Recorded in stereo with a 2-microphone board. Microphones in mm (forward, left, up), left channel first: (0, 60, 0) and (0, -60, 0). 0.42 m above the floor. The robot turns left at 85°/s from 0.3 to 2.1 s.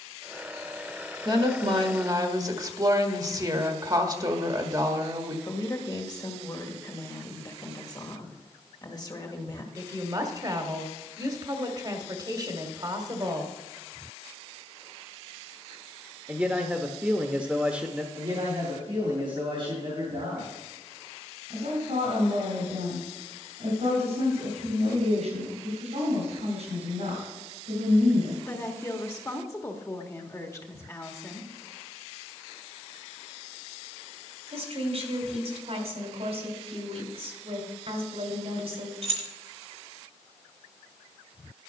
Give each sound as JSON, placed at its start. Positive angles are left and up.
{"t": 1.2, "sound": "a woman speaking", "azimuth_deg": -55, "distance_m": 1.5}
{"t": 5.5, "sound": "a woman speaking", "side_deg": 35, "distance_m": 1.6}
{"t": 9.8, "sound": "a woman speaking", "side_deg": -35, "distance_m": 1.5}
{"t": 16.3, "sound": "a man speaking", "side_deg": -10, "distance_m": 0.8}
{"t": 18.1, "sound": "a man speaking", "side_deg": -50, "distance_m": 3.5}
{"t": 21.5, "sound": "a woman speaking", "side_deg": -70, "distance_m": 3.5}
{"t": 28.4, "sound": "a woman speaking", "side_deg": 25, "distance_m": 1.4}
{"t": 34.5, "sound": "a woman speaking", "side_deg": -60, "distance_m": 3.0}
{"t": 39.0, "sound": "keys jangling", "side_deg": -60, "distance_m": 1.4}